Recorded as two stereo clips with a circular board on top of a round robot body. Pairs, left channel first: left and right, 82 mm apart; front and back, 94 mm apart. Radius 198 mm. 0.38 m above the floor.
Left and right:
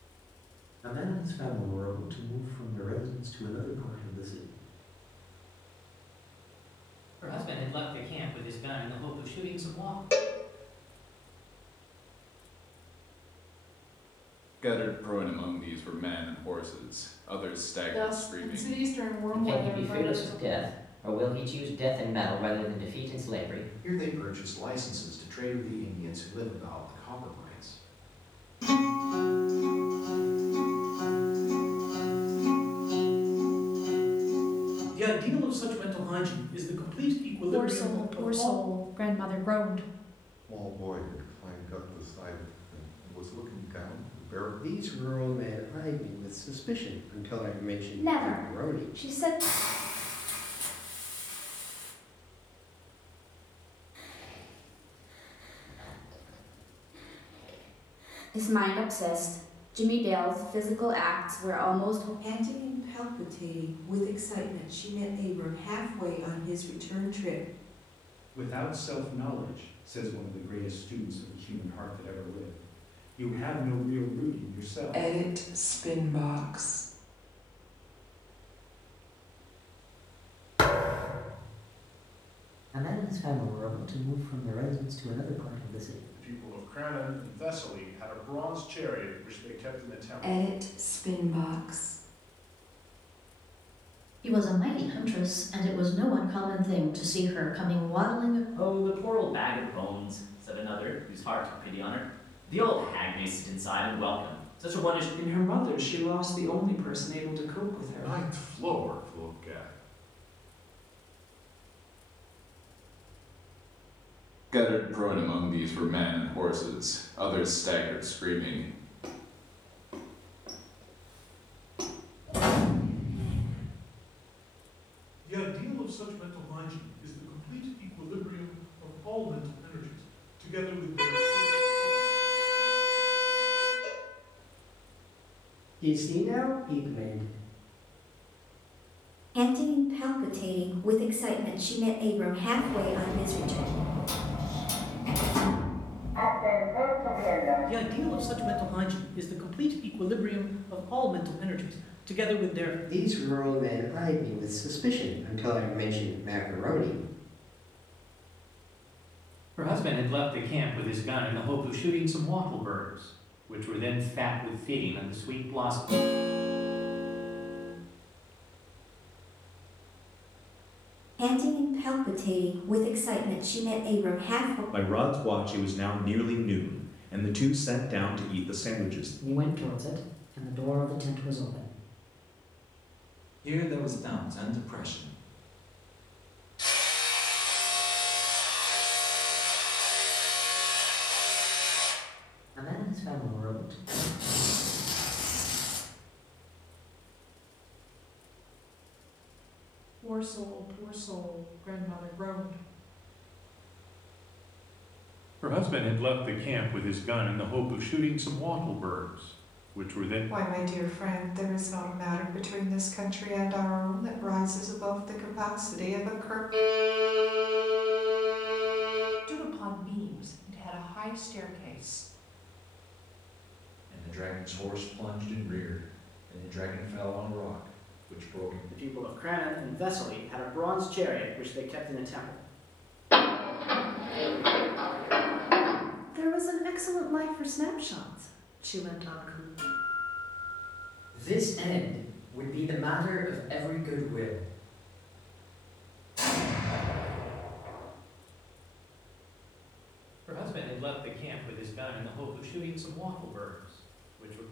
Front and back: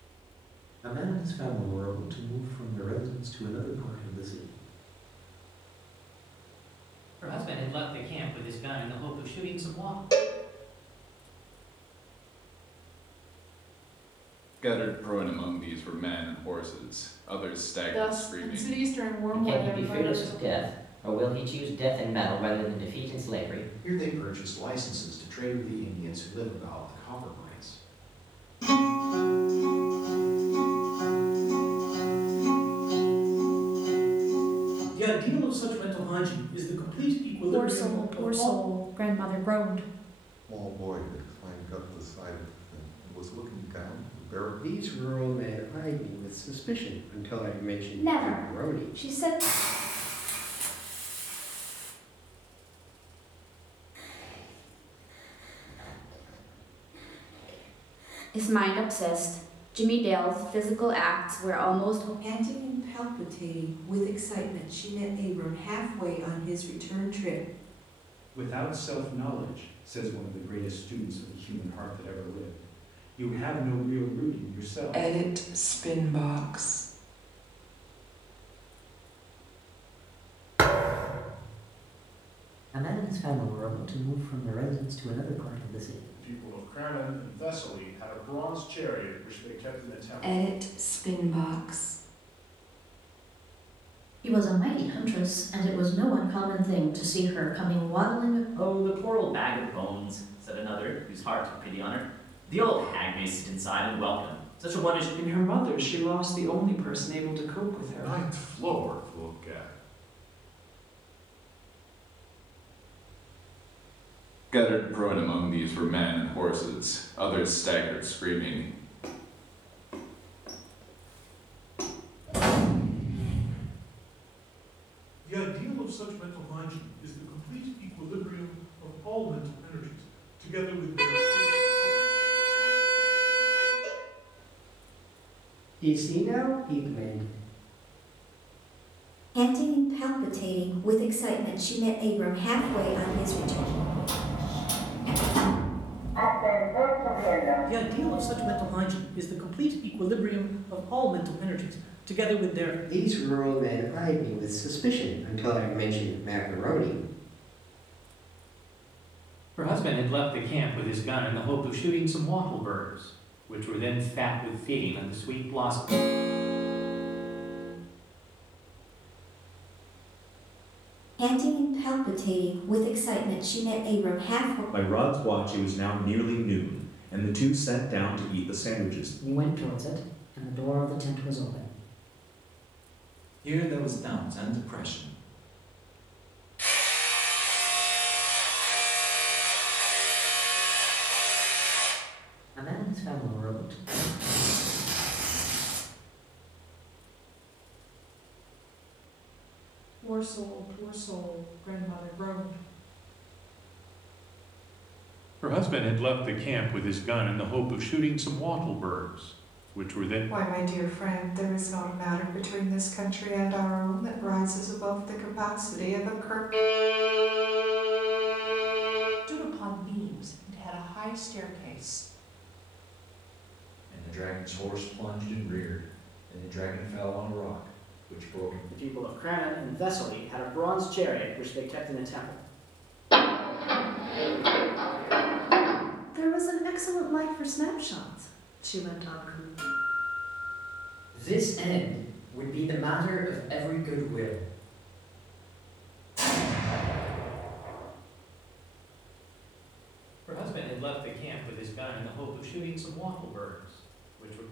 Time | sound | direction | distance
0.8 | a man speaking | 130° left | 1.9 m
7.2 | a man speaking | 110° left | 1.9 m
10.1 | a cowbell | 35° left | 1.3 m
14.6 | a man speaking | 60° left | 0.8 m
17.9 | a woman speaking | 100° left | 1.4 m
19.3 | a man speaking | 125° right | 1.6 m
23.8 | a man speaking | 35° left | 1.6 m
28.6 | a guitar | 50° left | 1.6 m
34.9 | a man speaking | 5° right | 1.6 m
37.5 | a woman speaking | 150° left | 0.8 m
40.5 | a man speaking | 150° left | 1.0 m
44.6 | a man speaking | 55° left | 1.0 m
48.0 | a woman speaking | 50° left | 1.8 m
49.4 | a hiss | 90° left | 1.4 m
54.0 | whispering | 35° left | 1.1 m
58.3 | a woman speaking | 100° right | 1.0 m
62.2 | a woman speaking | 120° left | 2.0 m
68.3 | a man speaking | 130° left | 1.3 m
74.9 | a woman speaking | 115° right | 1.2 m
80.6 | a thud | 105° left | 0.8 m
82.7 | a man speaking | 125° right | 1.3 m
86.1 | a man speaking | 5° right | 1.8 m
90.2 | a woman speaking | 85° right | 1.4 m
94.2 | a woman speaking | 160° right | 1.5 m
98.6 | a man speaking | 115° left | 1.8 m
105.2 | a woman speaking | 110° left | 1.4 m
108.0 | a man speaking | 135° right | 1.1 m
114.5 | a man speaking | 65° right | 1.1 m
119.0 | a squeak | 65° right | 0.6 m
122.3 | a gunshot | 95° left | 0.7 m
125.2 | a man speaking | 60° left | 1.9 m
131.0 | a violin | 125° left | 1.2 m
133.8 | a cowbell | 75° left | 1.9 m
135.8 | a man speaking | 110° left | 1.9 m
139.3 | a woman speaking | 30° right | 1.3 m
142.6 | a sliding door | 40° left | 1.1 m
147.7 | a man speaking | 150° left | 0.9 m
152.9 | a man speaking | 45° right | 1.2 m
159.6 | a man speaking | 50° right | 1.4 m
165.9 | a guitar | 105° right | 0.6 m
171.2 | a woman speaking | 35° right | 1.2 m
174.7 | a man speaking | 10° left | 0.8 m
179.2 | a man speaking | 40° right | 1.0 m
183.4 | a man speaking | 120° left | 1.3 m
186.6 | hammering | 70° left | 0.7 m
192.6 | a man speaking | 65° left | 1.9 m
193.9 | tearing paper | 105° left | 0.5 m
200.0 | a woman speaking | 20° right | 1.8 m
205.4 | a man speaking | 105° right | 0.8 m
210.3 | a woman speaking | 20° right | 1.5 m
216.5 | a violin | 75° right | 0.7 m
219.3 | a woman speaking | 150° left | 1.1 m
223.9 | a man speaking | 20° right | 1.6 m
228.7 | a man speaking | 30° right | 1.7 m
233.1 | a door slam | 30° left | 1.6 m
236.1 | a woman speaking | 45° right | 0.9 m
239.6 | a guitar | 85° left | 1.4 m
241.1 | a man speaking | 40° left | 1.9 m
246.2 | an explosion | 60° left | 2.0 m
250.3 | a man speaking | 35° right | 1.1 m